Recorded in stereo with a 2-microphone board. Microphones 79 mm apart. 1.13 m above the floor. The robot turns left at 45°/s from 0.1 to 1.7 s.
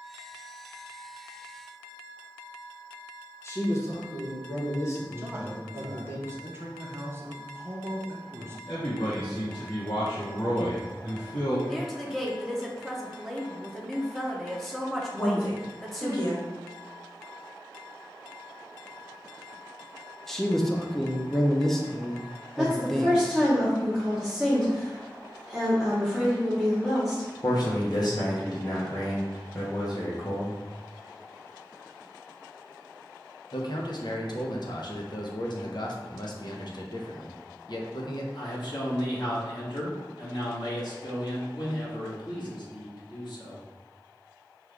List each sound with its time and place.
3.4 s a man speaking: 35° left (ahead or behind), 1.0 m
5.2 s a man speaking: 30° right (ahead or behind), 0.6 m
8.7 s a man speaking: 70° left (ahead or behind), 1.6 m
11.7 s a woman speaking: 5° left (ahead or behind), 0.7 m
15.1 s a woman speaking: 45° left (ahead or behind), 1.9 m
20.3 s a man speaking: 5° left (ahead or behind), 0.5 m
22.6 s a woman speaking: 5° right (ahead or behind), 1.1 m
27.4 s a man speaking: 55° left (ahead or behind), 0.8 m
33.5 s a man speaking: 60° left (ahead or behind), 0.7 m
38.4 s a man speaking: 65° left (ahead or behind), 1.5 m